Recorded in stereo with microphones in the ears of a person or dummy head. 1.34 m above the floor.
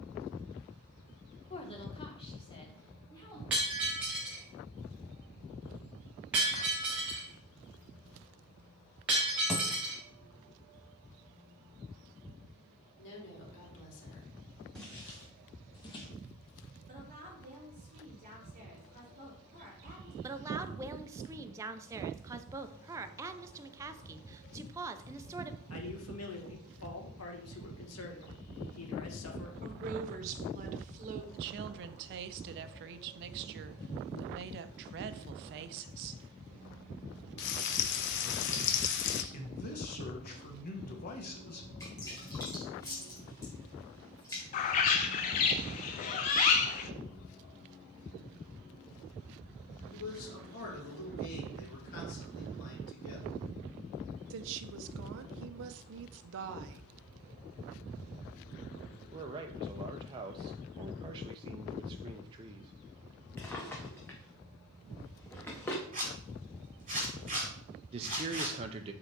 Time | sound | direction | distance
1.5 | a woman speaking | 30° left (ahead or behind) | 1.2 m
3.5 | breaking glass | 10° right (ahead or behind) | 0.7 m
9.5 | a dropped coin | 5° left (ahead or behind) | 1.3 m
13.0 | a woman speaking | 70° left (ahead or behind) | 3 m
14.8 | footsteps | 5° left (ahead or behind) | 2 m
16.9 | a woman speaking | 45° right (ahead or behind) | 3.5 m
20.2 | a woman speaking | 15° right (ahead or behind) | 0.6 m
25.7 | a man speaking | 80° left | 1.7 m
29.6 | a woman speaking | 40° right (ahead or behind) | 1.0 m
31.3 | a woman speaking | 60° right (ahead or behind) | 0.6 m
37.4 | frying | 55° left (ahead or behind) | 0.6 m
39.3 | a man speaking | 45° left (ahead or behind) | 1.0 m
41.8 | dripping | 20° left (ahead or behind) | 1.8 m
44.5 | a bird | 45° left (ahead or behind) | 0.7 m
49.9 | a man speaking | 50° left (ahead or behind) | 2.0 m
54.3 | a woman speaking | 70° right (ahead or behind) | 0.7 m
59.1 | a man speaking | 25° right (ahead or behind) | 0.6 m
63.4 | a drawer | 10° left (ahead or behind) | 0.7 m
65.9 | a zipper | 40° right (ahead or behind) | 4 m
67.9 | a man speaking | 30° right (ahead or behind) | 0.5 m